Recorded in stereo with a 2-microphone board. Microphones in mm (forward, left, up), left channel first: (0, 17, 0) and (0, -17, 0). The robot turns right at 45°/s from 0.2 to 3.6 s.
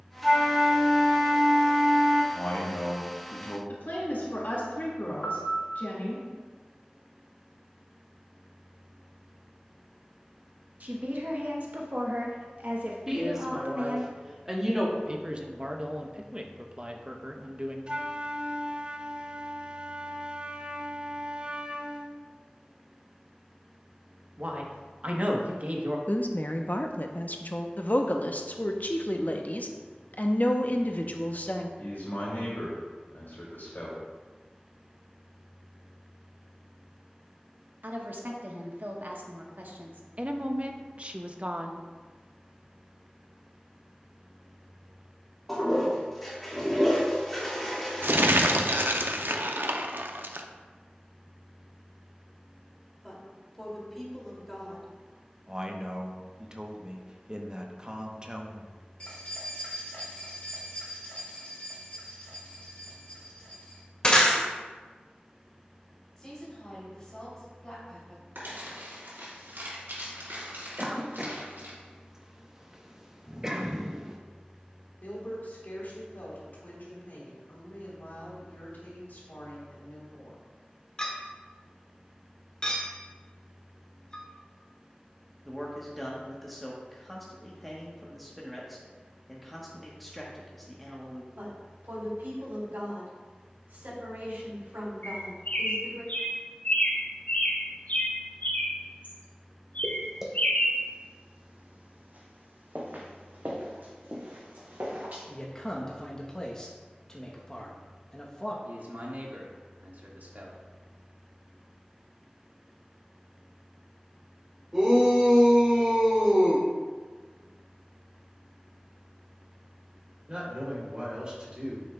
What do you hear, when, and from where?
0.2 s a flute: 175° left, 1.2 m; by 2.2 s 95° right, 1.2 m
2.3 s a man speaking: 85° left, 1.1 m; by 3.6 s 140° left, 1.1 m
3.7 s a woman speaking: 60° left (ahead or behind), 1.9 m
5.2 s a piano: 55° left (ahead or behind), 0.7 m
10.8 s a woman speaking: 50° right (ahead or behind), 0.9 m
13.1 s a woman speaking: 15° right (ahead or behind), 1.3 m
15.0 s a man speaking: 30° right (ahead or behind), 0.7 m
17.9 s a flute: 30° right (ahead or behind), 0.5 m
24.4 s a man speaking: 40° right (ahead or behind), 1.0 m
26.1 s a woman speaking: 55° left (ahead or behind), 0.6 m
27.8 s a woman speaking: 50° left (ahead or behind), 0.7 m
31.8 s a man speaking: 75° left (ahead or behind), 3 m
37.8 s a woman speaking: 60° right (ahead or behind), 1.2 m
40.2 s a woman speaking: 35° right (ahead or behind), 0.6 m
45.5 s a toilet flushing: 5° left (ahead or behind), 1.9 m
48.0 s crumpling: 75° right (ahead or behind), 0.5 m
53.0 s a woman speaking: 10° left (ahead or behind), 2 m
55.5 s a man speaking: 25° right (ahead or behind), 0.8 m
59.0 s keys jangling: 35° left (ahead or behind), 2.5 m
64.0 s breaking glass: 25° left (ahead or behind), 1.6 m
66.2 s a woman speaking: 15° left (ahead or behind), 3.5 m
68.3 s crumpling: 85° right, 3.5 m
70.8 s a cough: 15° right (ahead or behind), 0.8 m
75.0 s a woman speaking: 65° left (ahead or behind), 3 m
81.0 s a clink: 25° left (ahead or behind), 1.0 m
85.5 s a man speaking: centre (ahead or behind), 1.0 m
91.4 s a woman speaking: 85° right, 3.5 m
95.0 s a bird: 60° left (ahead or behind), 1.8 m
99.8 s footsteps: 5° right (ahead or behind), 1.9 m; by 105.2 s 60° right (ahead or behind), 3 m
105.3 s a man speaking: 20° left (ahead or behind), 0.8 m
108.7 s a man speaking: 55° right (ahead or behind), 1.5 m
114.7 s a shout: 15° right (ahead or behind), 3 m
120.3 s a man speaking: 30° right (ahead or behind), 2.5 m